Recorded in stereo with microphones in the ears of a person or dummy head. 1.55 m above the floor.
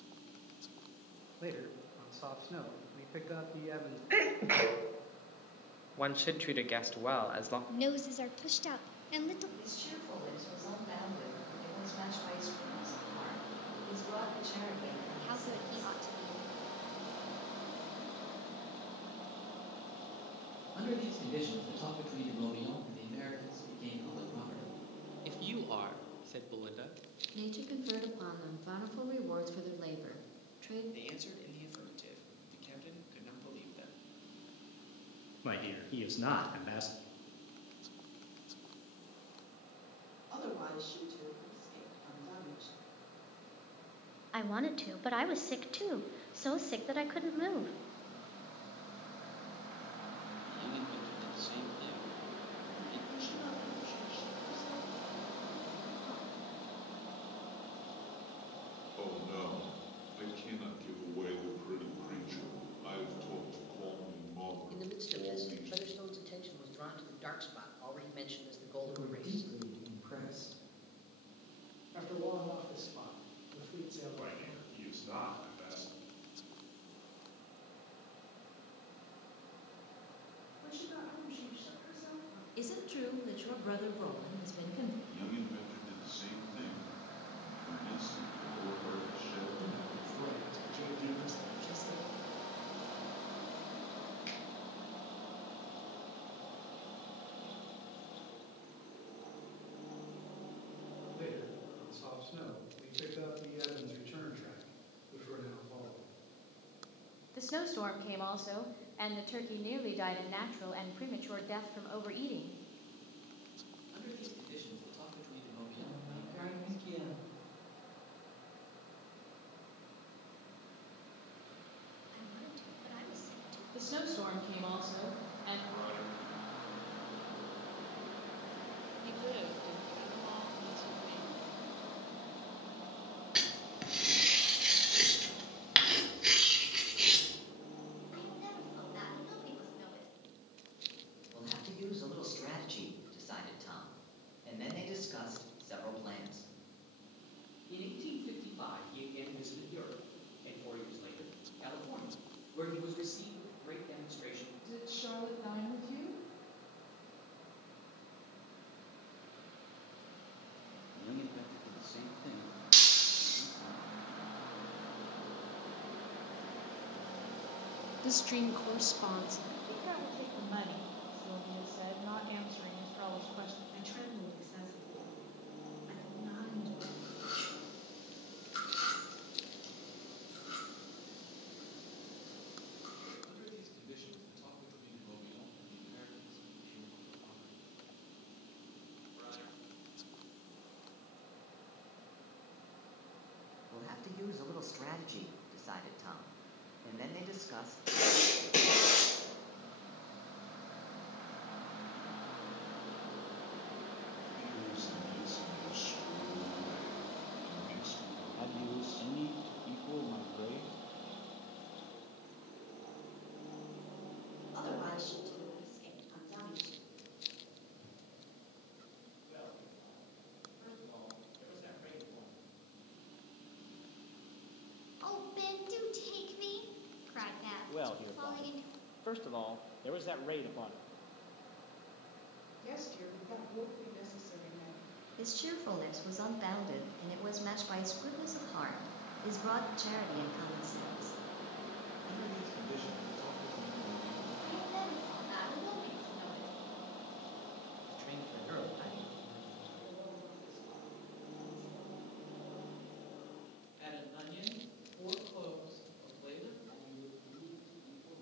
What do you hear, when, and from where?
1.4 s a man speaking: 15° right (ahead or behind), 1.0 m
4.1 s a sneeze: 15° right (ahead or behind), 1.1 m
6.0 s a man speaking: 5° left (ahead or behind), 0.7 m
7.7 s a woman speaking: 40° left (ahead or behind), 0.5 m
9.6 s a woman speaking: 10° right (ahead or behind), 4 m
15.1 s a woman speaking: 40° right (ahead or behind), 0.6 m
20.8 s a man speaking: centre (ahead or behind), 2.5 m
25.2 s a man speaking: 60° right (ahead or behind), 0.9 m
27.3 s a woman speaking: 80° right, 1.3 m
30.9 s a man speaking: 40° left (ahead or behind), 1.6 m
35.4 s a man speaking: 70° left (ahead or behind), 0.7 m
40.3 s a woman speaking: 25° right (ahead or behind), 4.5 m
44.3 s a woman speaking: 5° right (ahead or behind), 0.6 m
50.5 s a man speaking: 30° right (ahead or behind), 1.3 m
53.1 s a woman speaking: 30° left (ahead or behind), 5 m
59.0 s a man speaking: centre (ahead or behind), 3.5 m
64.7 s a man speaking: centre (ahead or behind), 2 m
68.8 s a woman speaking: 25° right (ahead or behind), 2 m
71.9 s a man speaking: 30° right (ahead or behind), 4.5 m
74.2 s a man speaking: 20° right (ahead or behind), 5 m
80.6 s a woman speaking: 50° left (ahead or behind), 2.5 m
82.6 s a woman speaking: 80° left, 1.0 m
85.0 s a man speaking: 5° left (ahead or behind), 3 m
89.6 s a man speaking: 80° right, 2 m
94.3 s a finger snap: 10° left (ahead or behind), 4 m
101.2 s a man speaking: centre (ahead or behind), 5 m
107.3 s a woman speaking: 15° left (ahead or behind), 0.9 m
113.9 s a man speaking: 20° right (ahead or behind), 3 m
115.8 s a woman speaking: 30° right (ahead or behind), 4 m
122.1 s a woman speaking: 55° right (ahead or behind), 1.8 m
123.7 s a woman speaking: 25° right (ahead or behind), 1.9 m
125.7 s a man speaking: 75° right (ahead or behind), 2.0 m
129.0 s a woman speaking: 35° right (ahead or behind), 0.7 m
133.3 s writing: 5° right (ahead or behind), 1.5 m
138.1 s a woman speaking: 55° left (ahead or behind), 3 m
141.3 s a man speaking: centre (ahead or behind), 5.5 m
147.7 s a man speaking: 25° left (ahead or behind), 4 m
154.6 s a woman speaking: 20° left (ahead or behind), 2 m
160.9 s a man speaking: 55° left (ahead or behind), 0.8 m
162.7 s breaking glass: 55° right (ahead or behind), 1.8 m
168.0 s a woman speaking: 80° left, 0.8 m
169.5 s a woman speaking: 25° right (ahead or behind), 1.1 m
173.7 s a woman speaking: 10° right (ahead or behind), 5.5 m
176.8 s cutlery clinking: 30° left (ahead or behind), 3 m
183.2 s a man speaking: 20° left (ahead or behind), 4 m
189.2 s a man speaking: 70° right (ahead or behind), 2.5 m
193.7 s a man speaking: 15° right (ahead or behind), 1.1 m
197.9 s writing: 40° left (ahead or behind), 1.3 m
204.4 s a man speaking: 35° left (ahead or behind), 3 m
208.4 s a man speaking: 30° left (ahead or behind), 0.9 m
214.5 s a woman speaking: 45° left (ahead or behind), 5.5 m
217.8 s a whoosh: 10° left (ahead or behind), 1.0 m
219.2 s a man speaking: 55° left (ahead or behind), 5 m
225.0 s a woman speaking: 75° left (ahead or behind), 1.4 m
227.7 s a man speaking: 25° left (ahead or behind), 0.7 m
232.6 s a woman speaking: 45° left (ahead or behind), 3.5 m
235.2 s a woman speaking: 65° right (ahead or behind), 0.8 m
242.1 s a man speaking: 30° right (ahead or behind), 1.5 m
244.4 s a woman speaking: 15° left (ahead or behind), 3.5 m
247.9 s a man speaking: 85° right, 1.7 m
249.7 s a man speaking: 70° right (ahead or behind), 2.5 m
253.8 s a woman speaking: 50° left (ahead or behind), 5.5 m
256.7 s a man speaking: 30° left (ahead or behind), 4.5 m